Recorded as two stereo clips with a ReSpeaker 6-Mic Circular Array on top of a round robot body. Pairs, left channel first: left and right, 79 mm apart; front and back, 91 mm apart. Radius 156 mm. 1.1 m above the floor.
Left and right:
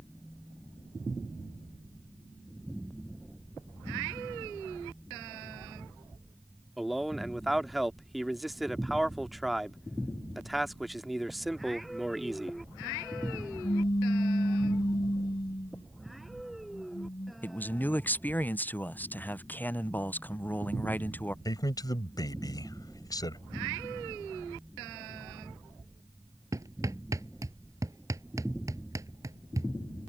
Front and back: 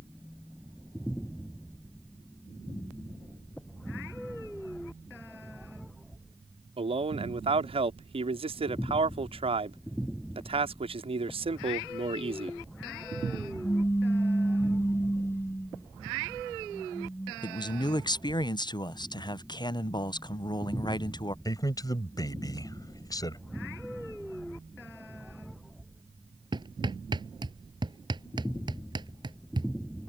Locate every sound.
6.8 s a man speaking: straight behind
13.6 s a pop: 65° left
17.4 s a man speaking: 25° left
21.4 s a man speaking: 50° left
26.5 s hammering: 140° right